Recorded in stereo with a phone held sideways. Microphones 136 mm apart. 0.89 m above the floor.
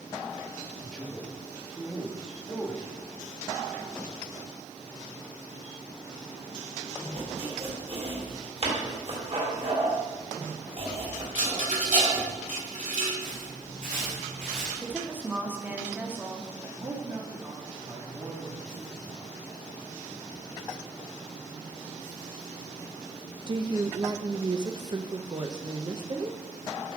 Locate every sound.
0.8 s a man speaking: 5° left (ahead or behind), 1.3 m
7.2 s chopping: 45° right (ahead or behind), 2.5 m
11.3 s a rattle: 70° right (ahead or behind), 2.5 m
13.2 s footsteps: 70° right (ahead or behind), 2.5 m; by 14.7 s 75° right (ahead or behind), 3 m
14.8 s a woman speaking: 15° right (ahead or behind), 1.5 m
16.6 s a man speaking: 35° right (ahead or behind), 2 m
23.5 s a woman speaking: 30° right (ahead or behind), 0.8 m